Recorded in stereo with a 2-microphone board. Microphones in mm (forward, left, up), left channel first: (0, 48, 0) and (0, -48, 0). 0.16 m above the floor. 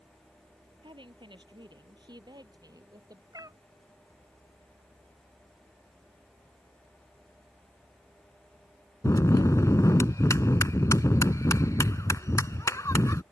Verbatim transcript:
Having finished reading, he begged me with the...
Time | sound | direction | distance
0.8 | a woman speaking | 60° right (ahead or behind) | ?
3.3 | a cat meowing | 40° right (ahead or behind) | ?
9.0 | a bell | 35° left (ahead or behind) | ?